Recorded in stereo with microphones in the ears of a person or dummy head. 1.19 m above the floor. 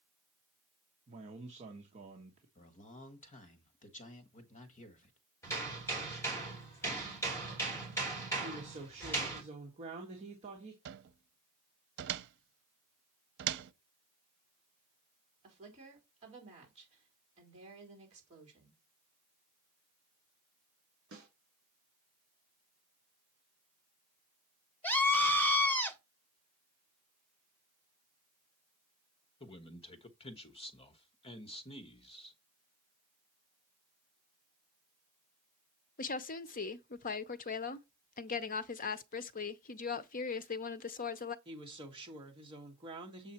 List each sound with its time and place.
1.1 s a man speaking: 35° right (ahead or behind), 1.3 m
2.5 s a man speaking: 35° left (ahead or behind), 1.3 m
5.4 s hammering: 10° left (ahead or behind), 4.5 m
8.4 s a woman speaking: 35° right (ahead or behind), 1.9 m
10.8 s a cupboard door: 60° right (ahead or behind), 0.7 m
15.4 s a woman speaking: 35° right (ahead or behind), 3.5 m
21.1 s a snare drum: 65° right (ahead or behind), 3 m
24.8 s a scream: 10° left (ahead or behind), 1.2 m
29.4 s a man speaking: 30° left (ahead or behind), 1.0 m
36.0 s a woman speaking: 40° left (ahead or behind), 0.6 m
41.5 s a woman speaking: 30° right (ahead or behind), 2.0 m